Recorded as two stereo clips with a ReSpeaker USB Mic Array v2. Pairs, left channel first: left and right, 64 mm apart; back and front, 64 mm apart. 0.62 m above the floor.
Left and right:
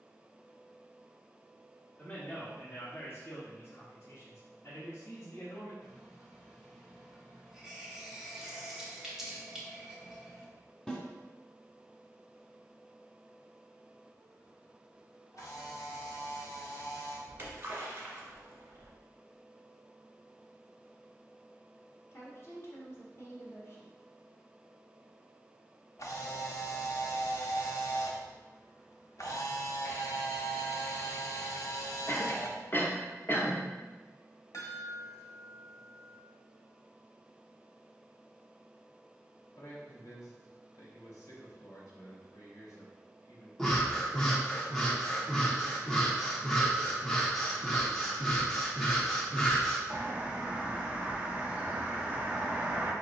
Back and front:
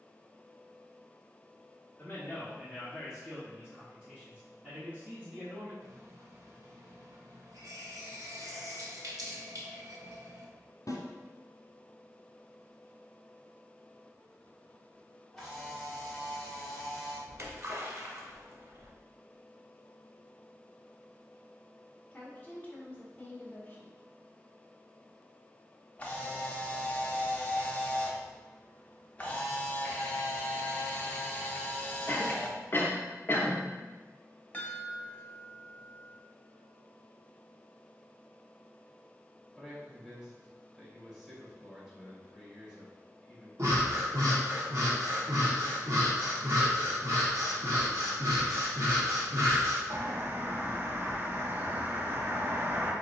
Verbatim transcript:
The men know, and they are very skilled in these computations, that it exceeds the enormous. Couched in terms of feigned devotion. But I am convinced that you would sick of Florence within three years of even.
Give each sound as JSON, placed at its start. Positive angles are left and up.
{"t": 2.0, "sound": "a man speaking", "azimuth_deg": 145, "distance_m": 1.1}
{"t": 5.8, "sound": "a running tap", "azimuth_deg": -5, "distance_m": 1.1}
{"t": 10.9, "sound": "a snare drum", "azimuth_deg": 170, "distance_m": 1.1}
{"t": 15.3, "sound": "a camera shutter", "azimuth_deg": 90, "distance_m": 1.6}
{"t": 17.3, "sound": "a splash", "azimuth_deg": -35, "distance_m": 1.3}
{"t": 22.1, "sound": "a woman speaking", "azimuth_deg": 120, "distance_m": 1.4}
{"t": 26.0, "sound": "a camera shutter", "azimuth_deg": 115, "distance_m": 0.7}
{"t": 32.1, "sound": "a cough", "azimuth_deg": 135, "distance_m": 0.9}
{"t": 34.5, "sound": "a chime", "azimuth_deg": 120, "distance_m": 1.1}
{"t": 39.6, "sound": "a man speaking", "azimuth_deg": 85, "distance_m": 2.0}
{"t": 43.6, "sound": "breathing", "azimuth_deg": 10, "distance_m": 1.1}
{"t": 49.9, "sound": "a bird", "azimuth_deg": -35, "distance_m": 0.7}